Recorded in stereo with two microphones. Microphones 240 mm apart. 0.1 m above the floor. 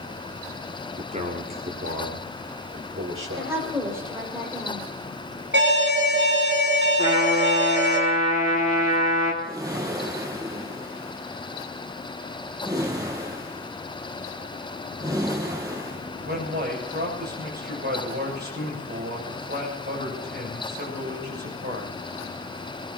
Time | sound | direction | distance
1.0 | a man speaking | 25° right (ahead or behind) | 2.5 m
3.4 | a woman speaking | 10° right (ahead or behind) | 6 m
5.5 | an alarm | 50° right (ahead or behind) | 5 m
7.0 | a trumpet | 35° left (ahead or behind) | 2.5 m
9.4 | a whoosh | 15° right (ahead or behind) | 2 m
16.2 | a man speaking | 45° right (ahead or behind) | 8 m